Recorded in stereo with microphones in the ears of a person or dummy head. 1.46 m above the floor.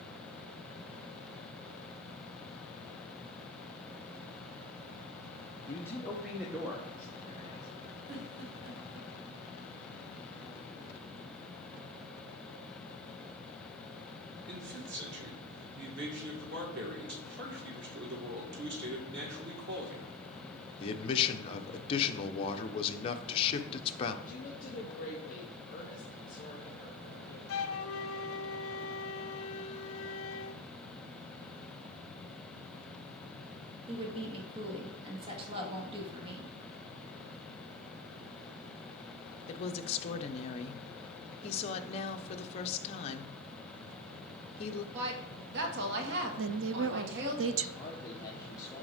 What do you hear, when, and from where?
5.7 s a man speaking: 25° left (ahead or behind), 1.0 m; by 7.7 s 25° right (ahead or behind), 2 m
8.1 s a giggle: 65° right (ahead or behind), 5 m
14.5 s a man speaking: 60° right (ahead or behind), 2.0 m
20.8 s a man speaking: 35° left (ahead or behind), 0.9 m
24.3 s a woman speaking: 50° left (ahead or behind), 3 m
27.5 s a flute: 70° left (ahead or behind), 0.6 m
33.9 s a woman speaking: 25° right (ahead or behind), 2 m
39.5 s a woman speaking: 40° left (ahead or behind), 0.8 m
44.9 s a woman speaking: 65° right (ahead or behind), 1.6 m
46.4 s a woman speaking: 65° right (ahead or behind), 0.6 m
47.8 s a man speaking: 20° left (ahead or behind), 1.1 m